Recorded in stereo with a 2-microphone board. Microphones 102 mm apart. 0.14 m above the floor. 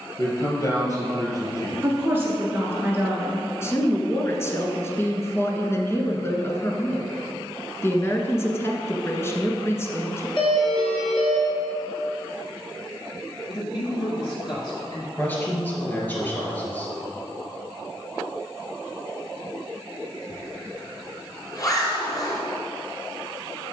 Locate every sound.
0.2 s a man speaking: 35° left (ahead or behind), 2.5 m
1.8 s a woman speaking: 20° right (ahead or behind), 2 m
3.6 s a woman speaking: 25° left (ahead or behind), 1.3 m
10.4 s a doorbell: 50° left (ahead or behind), 2.5 m
13.5 s a man speaking: 45° left (ahead or behind), 1.7 m
15.2 s a man speaking: 20° left (ahead or behind), 3 m
20.3 s a zipper: 35° left (ahead or behind), 2 m